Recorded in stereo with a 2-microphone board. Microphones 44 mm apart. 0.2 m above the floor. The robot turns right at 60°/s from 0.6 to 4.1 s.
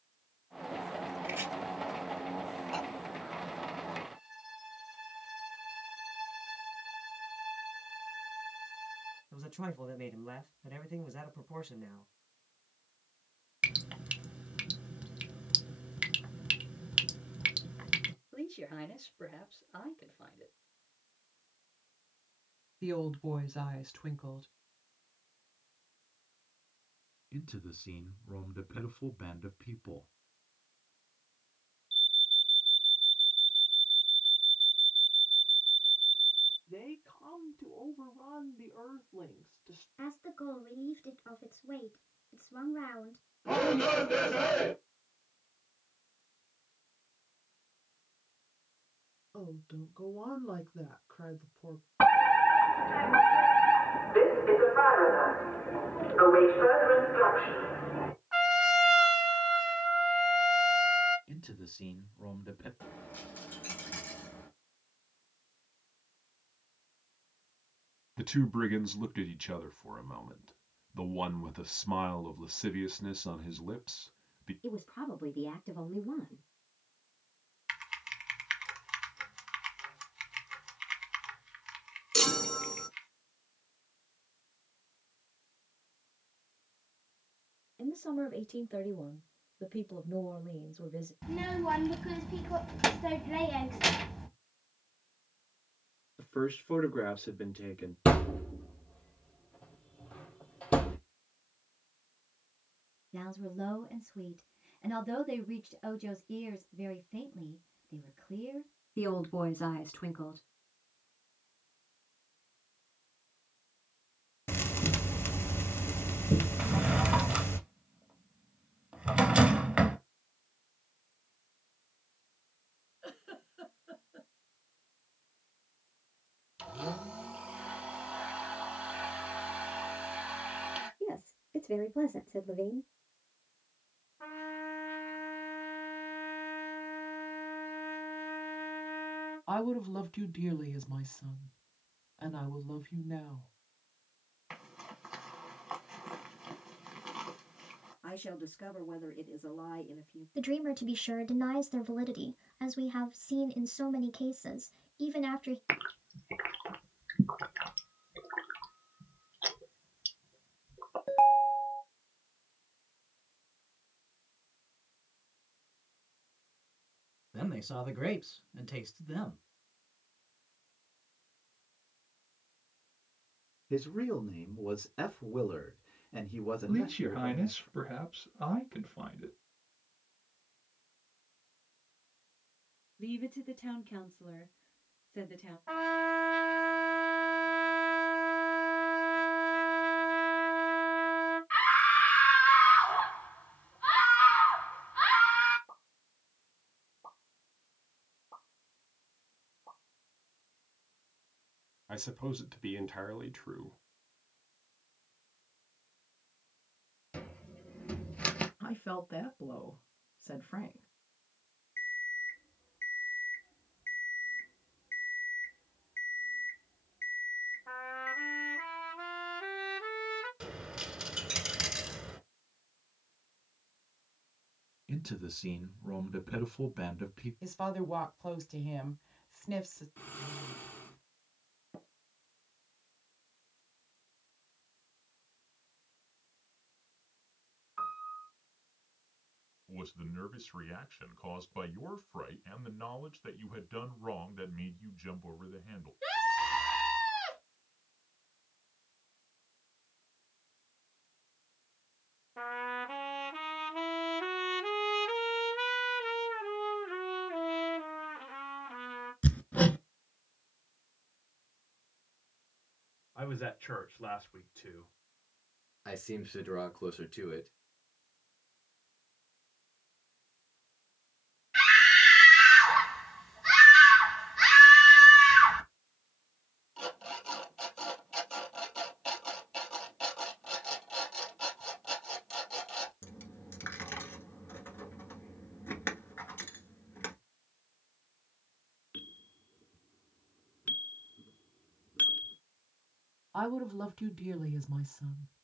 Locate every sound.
1.2 s chopping: 65° right (ahead or behind), 2.5 m; by 1.5 s 75° right (ahead or behind), 2.5 m
2.7 s cutlery clinking: 5° left (ahead or behind), 1.2 m; by 2.9 s 10° left (ahead or behind), 1.2 m
4.1 s a violin: 15° right (ahead or behind), 1.4 m
9.3 s a man speaking: 15° right (ahead or behind), 1.6 m
13.6 s dripping: 30° right (ahead or behind), 0.9 m
18.3 s a man speaking: 15° left (ahead or behind), 3 m
22.8 s a woman speaking: 15° right (ahead or behind), 1.4 m
27.3 s a man speaking: 35° left (ahead or behind), 1.4 m
31.9 s an alarm: 10° left (ahead or behind), 0.8 m
36.7 s a woman speaking: 25° left (ahead or behind), 4 m
40.0 s a woman speaking: 60° left (ahead or behind), 1.9 m
43.5 s a shout: 10° left (ahead or behind), 2.5 m
49.3 s a woman speaking: 20° left (ahead or behind), 2.5 m
52.0 s a fire alarm: 35° left (ahead or behind), 4 m
58.3 s a trumpet: 5° right (ahead or behind), 1.4 m
61.3 s a man speaking: 25° left (ahead or behind), 1.5 m
62.8 s a dropped coin: 45° left (ahead or behind), 2 m
68.2 s a man speaking: 20° right (ahead or behind), 1.1 m
74.6 s a woman speaking: 40° left (ahead or behind), 2.5 m
77.7 s typing on a keyboard: 15° right (ahead or behind), 1.5 m
82.1 s a chime: 10° left (ahead or behind), 0.9 m
87.8 s a woman speaking: 20° left (ahead or behind), 3 m
91.2 s a child speaking: 5° left (ahead or behind), 0.5 m
96.2 s a man speaking: 30° left (ahead or behind), 3.5 m
98.0 s a thud: 25° left (ahead or behind), 2.5 m
103.1 s a woman speaking: 10° right (ahead or behind), 3 m
109.0 s a woman speaking: 45° left (ahead or behind), 2 m
114.5 s a thud: 70° left (ahead or behind), 1.8 m
116.6 s a drawer: 25° right (ahead or behind), 0.9 m
123.0 s a giggle: 5° right (ahead or behind), 2.5 m
126.6 s a blender: 25° right (ahead or behind), 1.4 m
131.0 s a woman speaking: 35° left (ahead or behind), 3 m
134.2 s a trumpet: 55° left (ahead or behind), 1.8 m
139.5 s a woman speaking: 25° left (ahead or behind), 1.0 m
144.5 s a zipper: 10° right (ahead or behind), 1.1 m
148.0 s a woman speaking: 45° left (ahead or behind), 2.5 m
150.3 s a woman speaking: 20° right (ahead or behind), 1.6 m
155.7 s a gasp: 50° right (ahead or behind), 0.7 m
161.1 s a ringtone: 25° left (ahead or behind), 0.6 m
167.3 s a man speaking: centre (ahead or behind), 1.6 m
173.7 s a man speaking: 25° left (ahead or behind), 2.5 m
176.7 s a man speaking: centre (ahead or behind), 2.5 m
183.0 s a woman speaking: 30° left (ahead or behind), 3 m
185.7 s a trumpet: 10° right (ahead or behind), 1.4 m
191.5 s a scream: 35° left (ahead or behind), 1.5 m
195.7 s a pop: 50° left (ahead or behind), 3 m
201.9 s a man speaking: 20° right (ahead or behind), 1.1 m
207.1 s a cupboard door: 30° left (ahead or behind), 1.1 m
208.6 s a woman speaking: 45° left (ahead or behind), 2.5 m
211.8 s an alarm clock: 70° left (ahead or behind), 1.9 m
217.7 s a trumpet: 25° left (ahead or behind), 2.5 m
220.4 s a dropped coin: 15° right (ahead or behind), 0.8 m
224.9 s a man speaking: 5° right (ahead or behind), 2 m
227.4 s a woman speaking: centre (ahead or behind), 1.3 m
230.0 s snoring: 50° left (ahead or behind), 1.6 m
231.7 s tapping: 20° right (ahead or behind), 1.5 m
237.8 s a piano: 15° right (ahead or behind), 1.6 m
239.7 s a man speaking: 10° left (ahead or behind), 1.5 m
246.0 s a scream: 5° left (ahead or behind), 3 m
252.4 s a trumpet: 5° left (ahead or behind), 1.0 m
259.2 s hammering: 35° left (ahead or behind), 0.5 m
263.1 s a man speaking: 40° left (ahead or behind), 3.5 m
265.9 s a man speaking: 20° left (ahead or behind), 2 m
271.5 s a scream: 5° left (ahead or behind), 1.7 m
276.8 s an alarm clock: 15° left (ahead or behind), 3 m
283.0 s a dropped coin: 65° left (ahead or behind), 1.3 m
288.9 s a bell: 40° left (ahead or behind), 0.8 m
293.3 s a woman speaking: 15° right (ahead or behind), 1.0 m